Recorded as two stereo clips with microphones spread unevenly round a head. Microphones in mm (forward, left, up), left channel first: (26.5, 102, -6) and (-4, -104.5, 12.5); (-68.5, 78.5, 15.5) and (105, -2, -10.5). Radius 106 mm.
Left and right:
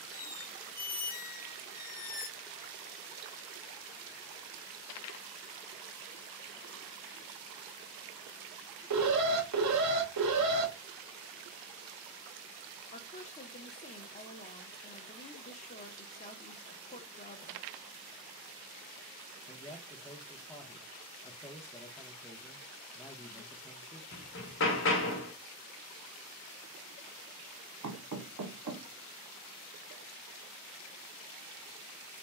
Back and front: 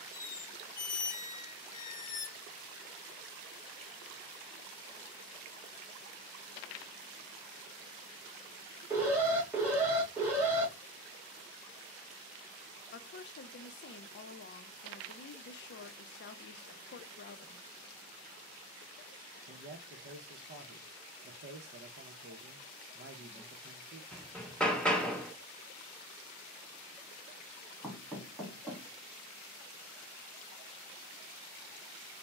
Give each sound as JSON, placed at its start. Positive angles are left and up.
{"t": 0.1, "sound": "a squeak", "azimuth_deg": 130, "distance_m": 0.6}
{"t": 8.9, "sound": "an alarm", "azimuth_deg": -105, "distance_m": 1.0}
{"t": 12.9, "sound": "a woman speaking", "azimuth_deg": 130, "distance_m": 0.6}
{"t": 19.5, "sound": "a man speaking", "azimuth_deg": 5, "distance_m": 0.6}
{"t": 24.1, "sound": "hammering", "azimuth_deg": 65, "distance_m": 0.8}
{"t": 27.8, "sound": "knocking", "azimuth_deg": -110, "distance_m": 1.5}